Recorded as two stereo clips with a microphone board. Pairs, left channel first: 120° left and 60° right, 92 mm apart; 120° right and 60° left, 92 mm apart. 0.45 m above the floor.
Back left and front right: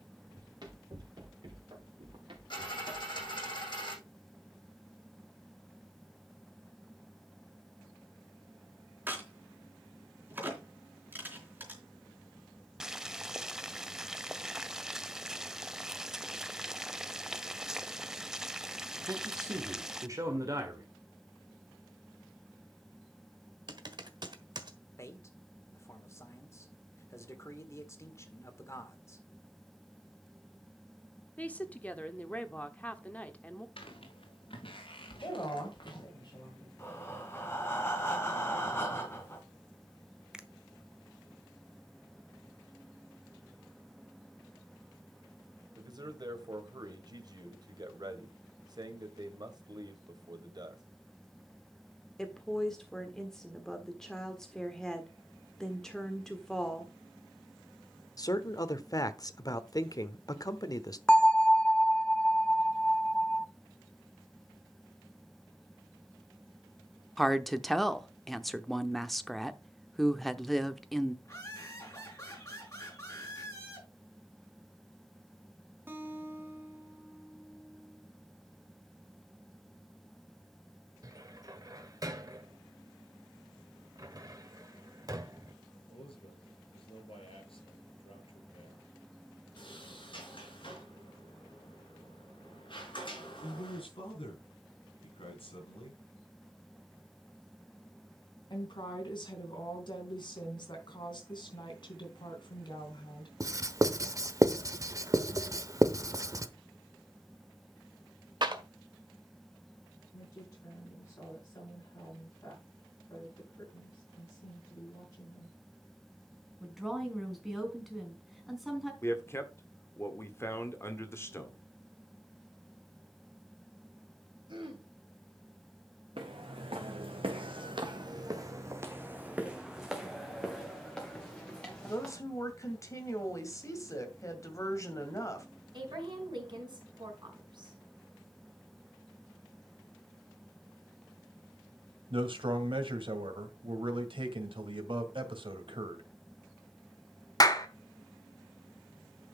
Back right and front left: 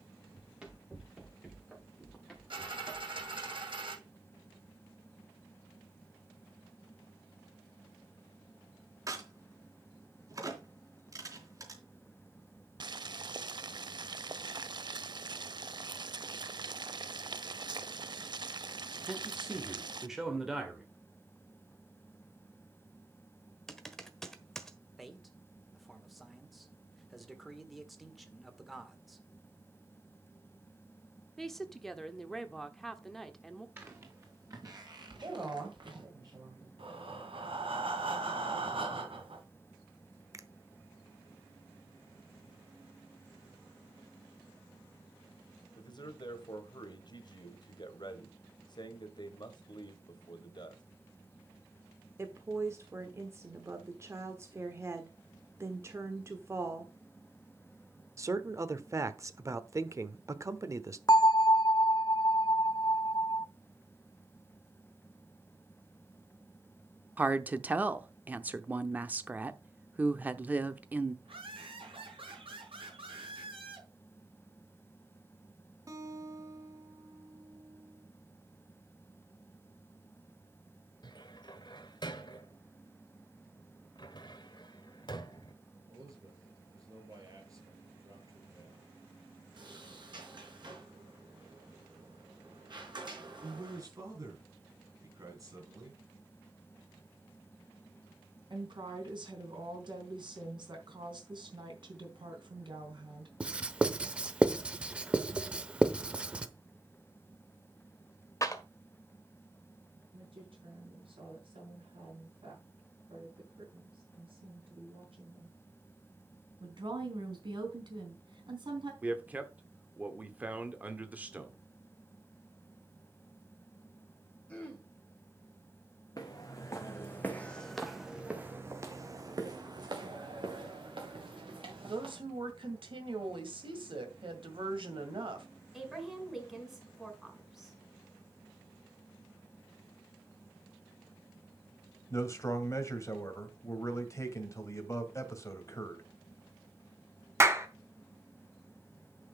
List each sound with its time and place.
0.3 s running footsteps: 20° right, 3.5 m; by 3.4 s 45° right, 3 m
2.5 s a dropped coin: 85° left, 7 m
9.1 s a crack: 10° left, 3.5 m
12.8 s boiling: 25° left, 0.6 m
19.1 s a man speaking: 25° right, 1.6 m
23.7 s typing on a keyboard: 35° right, 1.3 m
25.0 s a man speaking: 150° left, 1.6 m
31.4 s a woman speaking: 165° left, 1.0 m
33.8 s footsteps: 125° left, 2.5 m; by 36.0 s 85° left, 4.5 m
35.2 s a woman speaking: 95° left, 3 m
36.8 s breathing: 55° left, 2.5 m
40.3 s a finger snap: 20° left, 0.8 m
45.8 s a man speaking: 95° right, 1.9 m
52.2 s a woman speaking: 40° left, 1.5 m
58.2 s a man speaking: 100° left, 1.0 m
61.1 s a bell: 160° right, 0.6 m
67.2 s a woman speaking: 35° left, 0.7 m
71.2 s laughter: 65° left, 6 m
75.9 s a guitar: 5° left, 1.8 m
81.0 s a cupboard door: 100° right, 1.4 m
85.9 s a man speaking: 110° left, 7 m
89.6 s a sliding door: 95° left, 4.5 m
93.4 s a man speaking: 105° left, 6.5 m
98.5 s a woman speaking: 90° left, 4 m
103.4 s writing: 15° right, 0.8 m
108.4 s a clap: 75° right, 1.6 m
110.1 s a woman speaking: 70° left, 7 m
116.6 s a woman speaking: 30° left, 3.5 m
119.0 s a man speaking: 115° left, 1.4 m
124.5 s throat clearing: 45° right, 2.5 m
126.2 s footsteps: 70° right, 2.5 m; by 132.2 s 45° left, 4 m
131.9 s a woman speaking: 70° left, 2.5 m
135.7 s a woman speaking: 25° right, 4 m
142.1 s a man speaking: 65° right, 1.9 m
147.4 s a clap: 105° left, 1.4 m